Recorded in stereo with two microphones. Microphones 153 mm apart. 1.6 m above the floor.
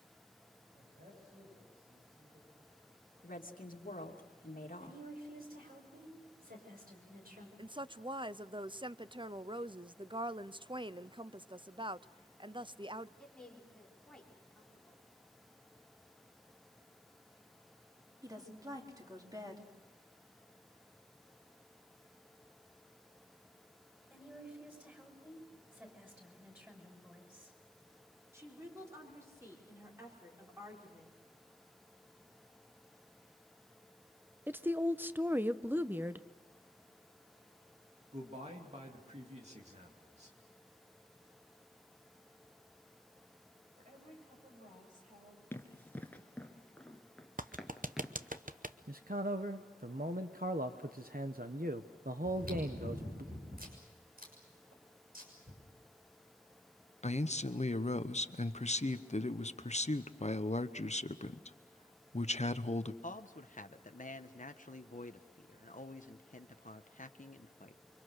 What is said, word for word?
Redskins whirled and made off. He refused to help me, said Vesta Penetra. In such wise of those sempiternal roses, the garlands twain encompassed us about, and thus the out... It made me feel quite uncomfortable. He doesn't like to go to bed. And you refused to help me, said Vesta in a trembling voice. She wriggled on her seat in her effort of argument. It's the old story of Bluebeard. We'll abide by the previous examples. Every couple Ross held. Miss Conover, the moment Karloff puts his hands on you, the whole game goes. I instantly arose and perceived that it was pursued by a larger serpent, which had hold of. Hobbes would have it that man is naturally void of fear and always intent upon attacking and fighting.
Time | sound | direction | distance
0.7 | a man speaking | 80° right | 9 m
3.2 | a woman speaking | 65° left (ahead or behind) | 2.5 m
4.8 | a woman speaking | 80° right | 6 m
7.6 | a woman speaking | 30° right (ahead or behind) | 0.6 m
13.2 | a woman speaking | 5° left (ahead or behind) | 5 m
18.2 | a woman speaking | 25° right (ahead or behind) | 3 m
24.1 | a woman speaking | 15° right (ahead or behind) | 6 m
28.3 | a woman speaking | 15° right (ahead or behind) | 5.5 m
34.5 | a woman speaking | 15° right (ahead or behind) | 0.8 m
38.1 | a man speaking | 45° right (ahead or behind) | 2.5 m
43.8 | a woman speaking | 55° right (ahead or behind) | 8 m
45.5 | running footsteps | 15° left (ahead or behind) | 1.6 m
47.4 | a clap | 65° right (ahead or behind) | 0.8 m
48.9 | a man speaking | 75° right (ahead or behind) | 0.9 m
52.2 | chewing | 80° right | 6.5 m
57.0 | a man speaking | 50° left (ahead or behind) | 0.9 m
63.0 | a man speaking | 60° left (ahead or behind) | 0.9 m